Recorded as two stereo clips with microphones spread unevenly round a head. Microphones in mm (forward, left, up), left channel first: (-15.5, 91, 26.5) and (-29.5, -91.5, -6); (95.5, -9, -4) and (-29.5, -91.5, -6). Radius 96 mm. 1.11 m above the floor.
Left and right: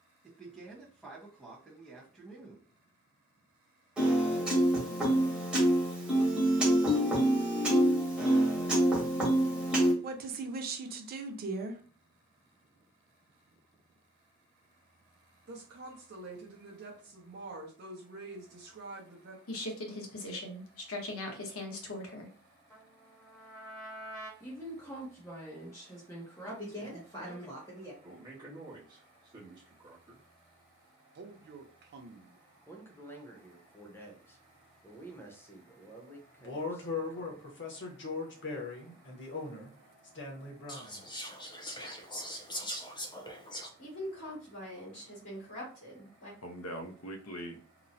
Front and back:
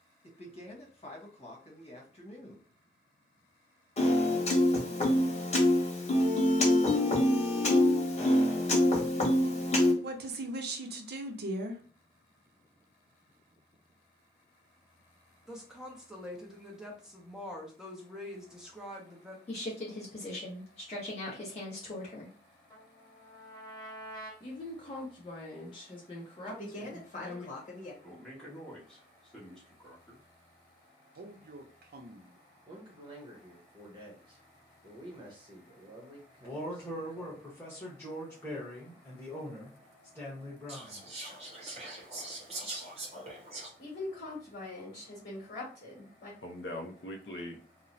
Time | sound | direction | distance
0.2 | a man speaking | 10° right | 1.1 m
4.0 | a piano | 5° right | 1.0 m
10.0 | a woman speaking | 135° right | 0.6 m
15.5 | a woman speaking | 60° right | 0.6 m
19.5 | a woman speaking | 95° left | 0.8 m
22.7 | a trumpet | 60° left | 0.9 m
24.4 | a woman speaking | 5° left | 0.6 m
26.5 | a man speaking | 10° left | 0.9 m
28.0 | a man speaking | 50° right | 0.9 m
31.1 | a man speaking | 125° right | 0.6 m
32.7 | a man speaking | 170° left | 0.7 m
36.4 | a man speaking | 110° left | 0.9 m
40.7 | whispering | 155° left | 0.7 m
43.8 | a woman speaking | 70° left | 1.4 m
46.4 | a man speaking | 65° left | 0.5 m